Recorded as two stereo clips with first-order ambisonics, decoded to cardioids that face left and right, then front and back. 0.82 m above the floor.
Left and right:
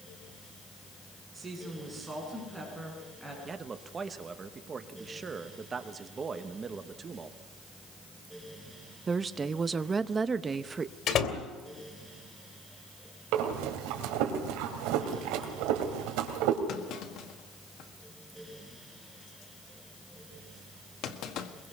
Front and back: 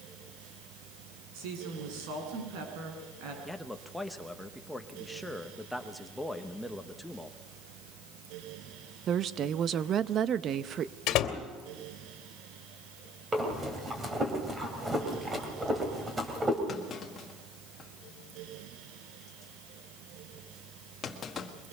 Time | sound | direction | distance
1.3 | a woman speaking | 165° right | 7 m
3.5 | a man speaking | 80° right | 1.0 m
9.1 | a woman speaking | 150° right | 0.6 m
11.1 | a door slam | 35° left | 2 m
13.3 | breathing | 100° right | 2.5 m
16.7 | a clunk | 60° left | 1.7 m